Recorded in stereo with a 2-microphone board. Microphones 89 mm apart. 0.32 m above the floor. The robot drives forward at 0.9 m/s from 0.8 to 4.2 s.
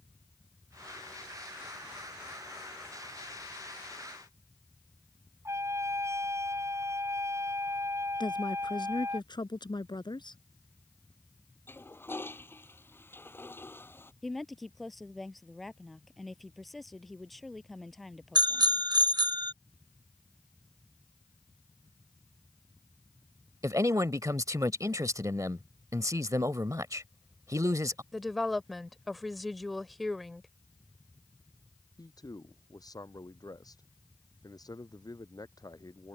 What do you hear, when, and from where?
5.5 s a trumpet: 35° right (ahead or behind)
8.2 s a woman speaking: 55° left (ahead or behind)
11.7 s a toilet flushing: 25° left (ahead or behind)
14.2 s a woman speaking: centre (ahead or behind)
18.4 s a bicycle bell: 60° right (ahead or behind)
23.6 s a man speaking: 40° right (ahead or behind)
28.1 s a woman speaking: centre (ahead or behind)
32.0 s a man speaking: 45° left (ahead or behind)